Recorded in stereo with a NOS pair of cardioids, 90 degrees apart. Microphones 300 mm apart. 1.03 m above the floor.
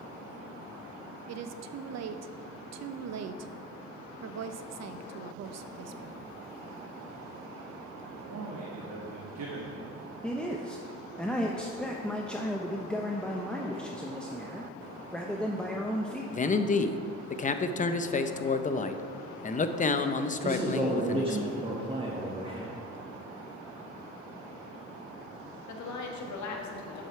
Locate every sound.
1.3 s a woman speaking: 60° right, 0.7 m
8.1 s a man speaking: 65° right, 1.3 m
10.2 s a man speaking: 5° left, 0.6 m
16.3 s a man speaking: 25° left, 0.6 m
20.4 s a man speaking: 20° right, 1.2 m
25.7 s a woman speaking: 65° left, 1.4 m